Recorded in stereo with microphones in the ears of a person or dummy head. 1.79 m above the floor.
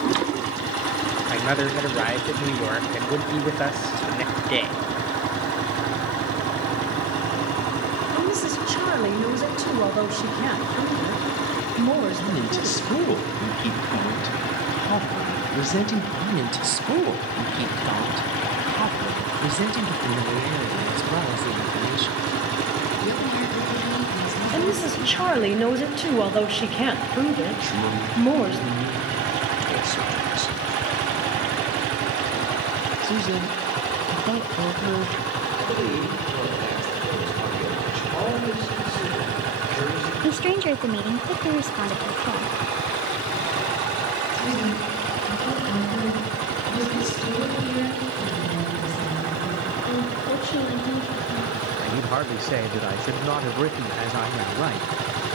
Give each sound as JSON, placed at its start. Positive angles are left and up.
{"t": 1.3, "sound": "a man speaking", "side_deg": 0, "distance_m": 1.0}
{"t": 8.1, "sound": "a woman speaking", "side_deg": -70, "distance_m": 3.0}
{"t": 12.1, "sound": "a woman speaking", "side_deg": 40, "distance_m": 2.0}
{"t": 16.1, "sound": "a woman speaking", "side_deg": -60, "distance_m": 1.5}
{"t": 23.0, "sound": "a woman speaking", "side_deg": 65, "distance_m": 3.0}
{"t": 24.5, "sound": "a woman speaking", "side_deg": 0, "distance_m": 2.0}
{"t": 27.6, "sound": "a man speaking", "side_deg": -80, "distance_m": 3.5}
{"t": 33.0, "sound": "a woman speaking", "side_deg": -50, "distance_m": 1.0}
{"t": 35.6, "sound": "a man speaking", "side_deg": -40, "distance_m": 6.0}
{"t": 38.1, "sound": "a man speaking", "side_deg": 5, "distance_m": 6.5}
{"t": 40.2, "sound": "a woman speaking", "side_deg": -30, "distance_m": 0.5}
{"t": 44.3, "sound": "a woman speaking", "side_deg": 50, "distance_m": 9.5}
{"t": 49.8, "sound": "a woman speaking", "side_deg": 55, "distance_m": 3.5}
{"t": 51.8, "sound": "a man speaking", "side_deg": -70, "distance_m": 0.6}